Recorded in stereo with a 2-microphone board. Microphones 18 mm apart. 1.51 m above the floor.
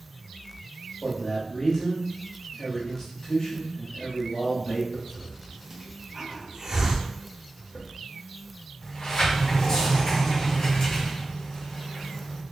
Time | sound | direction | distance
1.0 | a man speaking | 70° left (ahead or behind) | 1.2 m
4.9 | a hiss | 30° right (ahead or behind) | 1.2 m
8.8 | a sliding door | 70° left (ahead or behind) | 1.7 m